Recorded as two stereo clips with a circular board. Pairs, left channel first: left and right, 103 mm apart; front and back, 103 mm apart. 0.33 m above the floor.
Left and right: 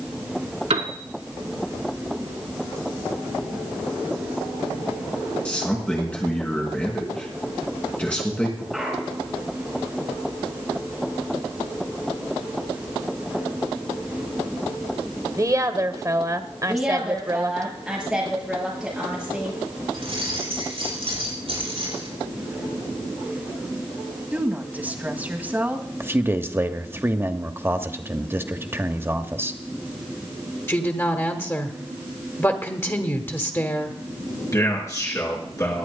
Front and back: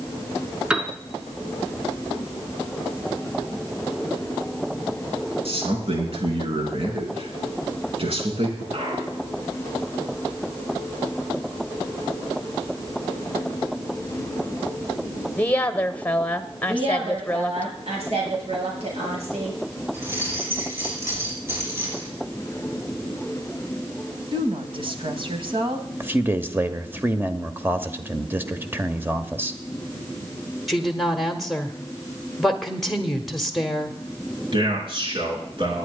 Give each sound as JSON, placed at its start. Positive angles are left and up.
{"t": 0.7, "sound": "a piano", "azimuth_deg": -100, "distance_m": 1.1}
{"t": 5.5, "sound": "a man speaking", "azimuth_deg": 170, "distance_m": 3.0}
{"t": 8.7, "sound": "a clunk", "azimuth_deg": 180, "distance_m": 4.5}
{"t": 15.4, "sound": "a woman speaking", "azimuth_deg": -65, "distance_m": 1.0}
{"t": 16.7, "sound": "a woman speaking", "azimuth_deg": -175, "distance_m": 7.0}
{"t": 19.9, "sound": "keys jangling", "azimuth_deg": -115, "distance_m": 6.0}
{"t": 24.3, "sound": "a woman speaking", "azimuth_deg": -165, "distance_m": 1.8}
{"t": 26.0, "sound": "a man speaking", "azimuth_deg": -130, "distance_m": 1.0}
{"t": 30.7, "sound": "a woman speaking", "azimuth_deg": 85, "distance_m": 1.4}
{"t": 34.5, "sound": "a man speaking", "azimuth_deg": 150, "distance_m": 4.5}